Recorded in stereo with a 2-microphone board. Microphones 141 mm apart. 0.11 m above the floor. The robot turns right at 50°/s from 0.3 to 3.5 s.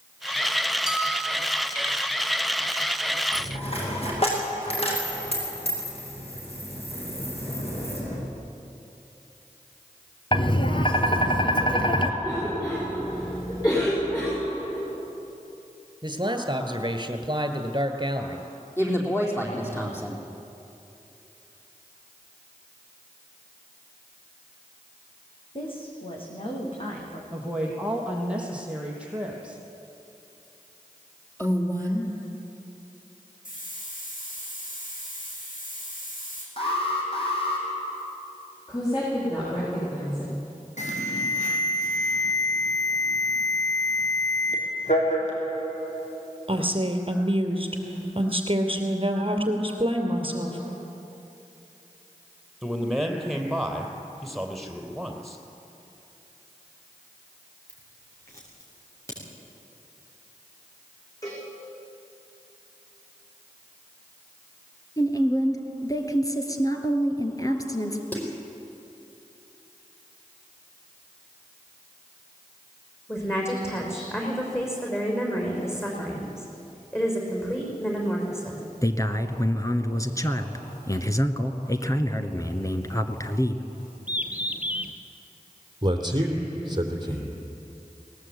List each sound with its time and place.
0.9 s a bell: 170° right, 2 m; by 1.6 s 135° right, 2 m
3.3 s a dropped coin: 35° left (ahead or behind), 7 m; by 8.2 s 45° left (ahead or behind), 7 m
10.3 s tapping: 35° left (ahead or behind), 1.6 m
12.2 s a cough: 25° left (ahead or behind), 8.5 m
16.0 s a man speaking: 30° right (ahead or behind), 1.8 m
18.8 s a woman speaking: 15° left (ahead or behind), 4 m
25.6 s a woman speaking: 40° left (ahead or behind), 5.5 m
27.3 s a woman speaking: 10° right (ahead or behind), 4 m
31.4 s a woman speaking: 15° left (ahead or behind), 3.5 m
33.5 s a hiss: 70° left (ahead or behind), 5.5 m
36.6 s an alarm: 40° left (ahead or behind), 5 m
38.7 s a woman speaking: 35° left (ahead or behind), 9.5 m
40.8 s an alarm: 55° left (ahead or behind), 3.5 m
46.5 s a woman speaking: 40° right (ahead or behind), 2.5 m
52.6 s a man speaking: centre (ahead or behind), 3 m
57.7 s scissors: 20° left (ahead or behind), 6.5 m
61.2 s a cowbell: 25° left (ahead or behind), 6 m
65.0 s a woman speaking: 25° left (ahead or behind), 2.0 m
68.1 s a snare drum: 15° left (ahead or behind), 4.5 m
73.1 s a woman speaking: 20° left (ahead or behind), 6 m
78.8 s a man speaking: 25° left (ahead or behind), 1.2 m
84.1 s a bird: 10° right (ahead or behind), 1.7 m
85.8 s a man speaking: 35° right (ahead or behind), 3 m